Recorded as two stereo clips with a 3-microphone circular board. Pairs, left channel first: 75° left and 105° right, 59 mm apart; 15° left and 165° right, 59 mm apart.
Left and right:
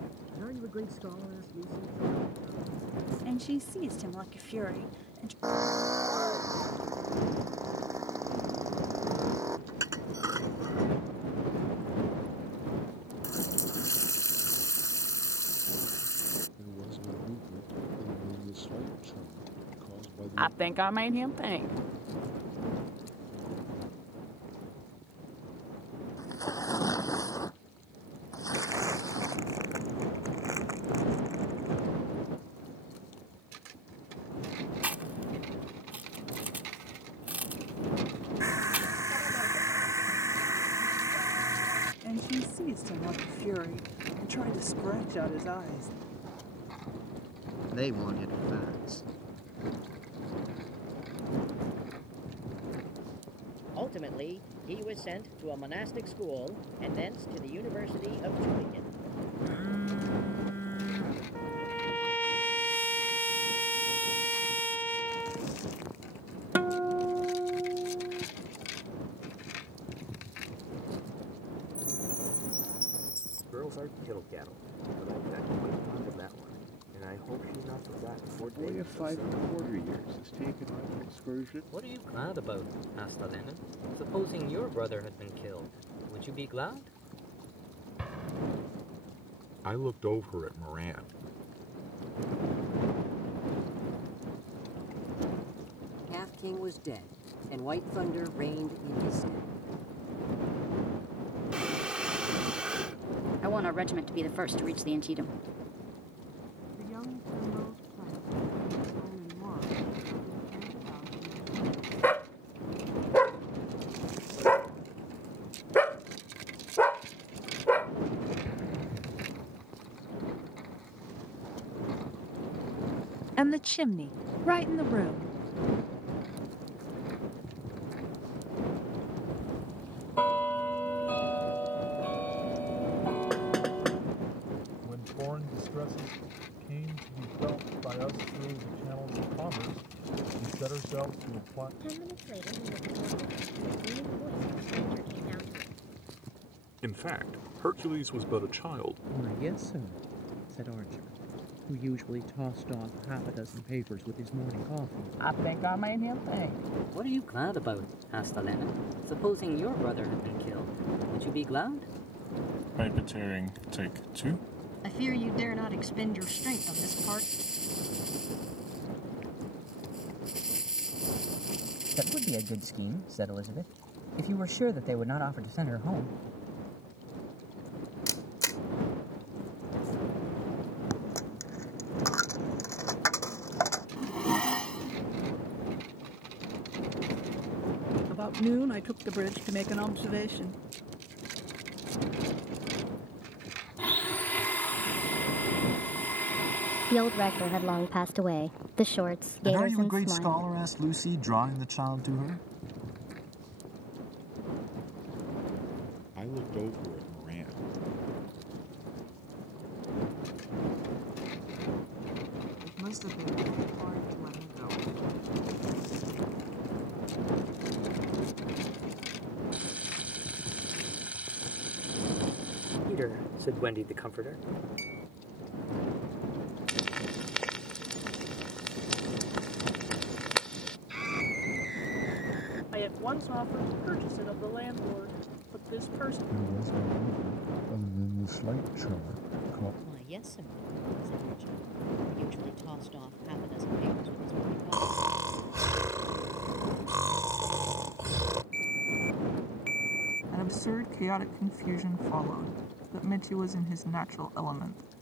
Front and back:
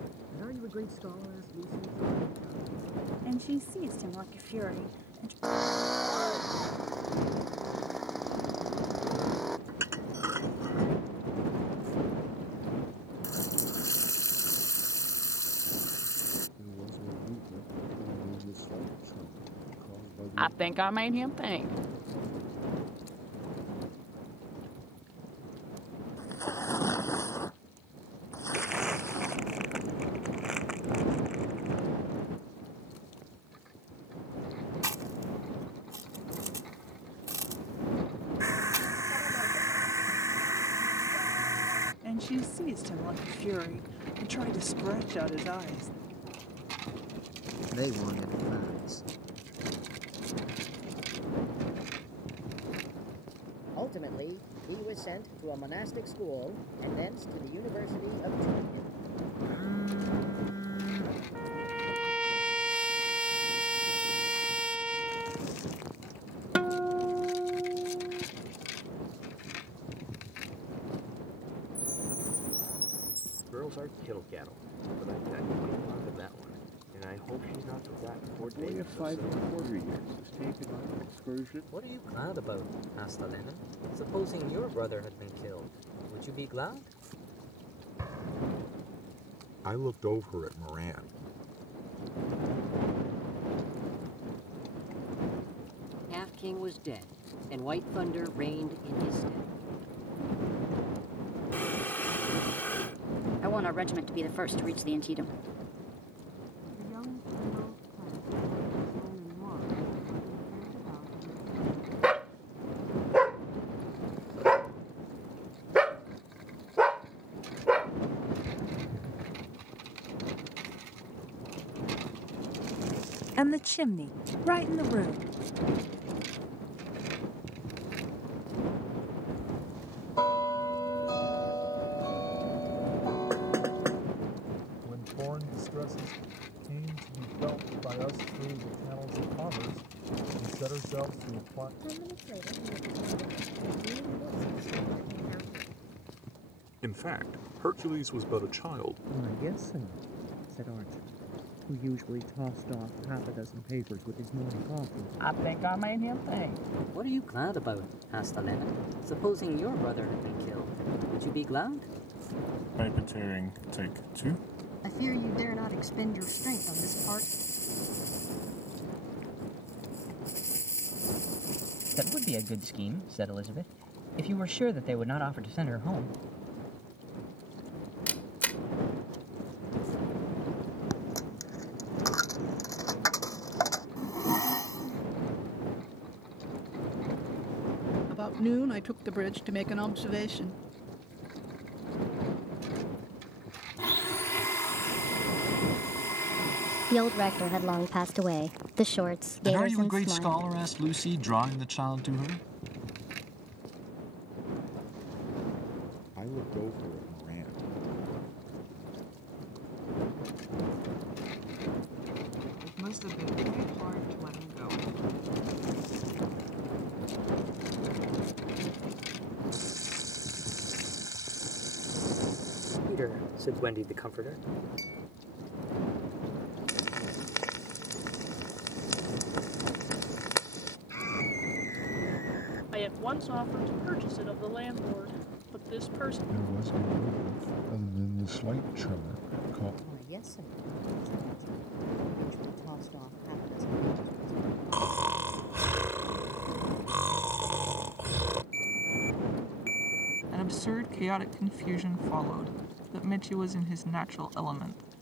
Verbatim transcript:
Aren't you a great Stalin-esque researcher? And she seized him like a fury. And I think I made him think. And she seized him like a fury and tried to scratch out his eyes. They wanted facts. Ultimately, he was sent to a monastic school and thence to the University of Tübingen. Girls are kittle cattle, but I got quite fond of that one, and I hope she's not forgotten for days. Boy of five and a quarter years is taken on an excursion. What are you glad about? Asked Helena. Supposing your brother had been killed, would you be glad? I looked over at Moran. Half-King was dead, and White Thunder reigned in his stead. I want our regiment to be the first to reach the Antietam. The young criminal class is only one and the chimney, right in the room. When foreign distresses came to be felt by us through the channels of commerce, we set ourselves to apply. Ten minutes later, we were In fact, Hercules was but a child. Why, yes, sir, said Archer, who usually tossed off half a dozen papers with his morning coffee. I think I made him think. What are you glad about? Asked Helena. Supposing your brother had been killed, would you be glad? Puppeteering, take two. I fear you dare not expend your strength on this part. That would be a good scheme, said Elizabeth, if you were sure that they would not offer to send her home. About noon, I took the bridge to make an observation. The old rector had long passed away. The shorts, gators, and are you a great smile. Scholar? Asked Lucy, drawing the child to her. I looked over at Moran. It must have been very hard to let him go. Peter, said Wendy the comforter. I at once offered to purchase it of the landlord, but this person... There was no motive other than the slight tremor caught... Why, yes, sir, said Archer, usually tossed off half a dozen papers with his morning coffee. An absurd, chaotic confusion followed, but Mitchie was in his natural element.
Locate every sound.
0.3 s a man speaking: 130° right; by 3.0 s 135° right
3.2 s a woman speaking: 165° left
5.4 s a drill: 75° right
9.7 s dishes clattering: 125° right
13.2 s a running tap: 45° left
16.6 s a man speaking: 20° right
20.4 s a woman speaking: 110° right
26.2 s tearing paper: 55° left
28.5 s crumpling: 85° right
34.8 s chewing: 165° right
38.4 s crushing: 135° right
42.0 s a woman speaking: 105° left
47.7 s a man speaking: straight ahead
53.8 s a man speaking: 5° left
59.5 s a phone buzzing: 25° left
61.4 s a trumpet: 130° left
66.5 s a guitar: 110° right
71.8 s a chime: 35° right
73.5 s a man speaking: 95° right
78.4 s a man speaking: 170° right
81.7 s a man speaking: 15° left
88.0 s an explosion: straight behind
89.6 s a man speaking: 165° right
96.1 s a man speaking: 80° left
101.5 s breathing: 35° right
103.4 s a woman speaking: 40° right
106.8 s a woman speaking: 170° left
112.0 s a dog barking: 125° left
118.5 s an explosion: 170° right
123.4 s a woman speaking: 20° left
129.3 s a bell: 15° left
133.3 s knocking: 160° left
134.8 s a man speaking: 175° right
141.8 s a woman speaking: 5° left
146.8 s a man speaking: 150° right
149.1 s a woman speaking: 165° left
155.2 s a woman speaking: 50° left
156.9 s a man speaking: 30° left
162.8 s tearing paper: 20° right
164.8 s a woman speaking: 5° right
166.2 s a rattle: 25° right
172.0 s a man speaking: 90° right
178.1 s a camera shutter: 80° left
180.9 s a dropped coin: 35° left
184.0 s a zipper: straight ahead
188.1 s a man speaking: 80° right
193.8 s a blender: 30° left
196.9 s a woman speaking: 80° left
199.4 s a man speaking: 75° right
206.2 s a man speaking: 10° right
212.6 s a woman speaking: 90° right
219.5 s frying: 170° right
222.9 s a man speaking: 150° right
224.8 s a clink: 150° right
226.7 s frying: straight ahead
230.9 s a scream: 20° right
232.7 s a woman speaking: 95° left
236.3 s a man speaking: 105° left
239.8 s a woman speaking: 10° right
244.7 s snoring: 125° right
248.5 s a ringtone: 5° left
250.3 s a woman speaking: 110° left